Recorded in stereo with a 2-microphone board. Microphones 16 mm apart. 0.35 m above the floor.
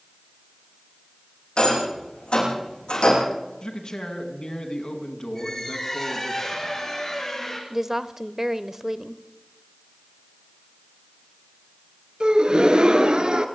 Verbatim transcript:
Stick a chair near the open door that's full of bookshelves. It is often very misleading.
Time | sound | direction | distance
1.6 | a rattle | 80° left | 8 m
3.6 | a man speaking | 65° left (ahead or behind) | 4 m
5.3 | a squeak | 20° left (ahead or behind) | 5.5 m
7.7 | a woman speaking | 20° right (ahead or behind) | 0.9 m
12.2 | a gasp | 75° right (ahead or behind) | 1.5 m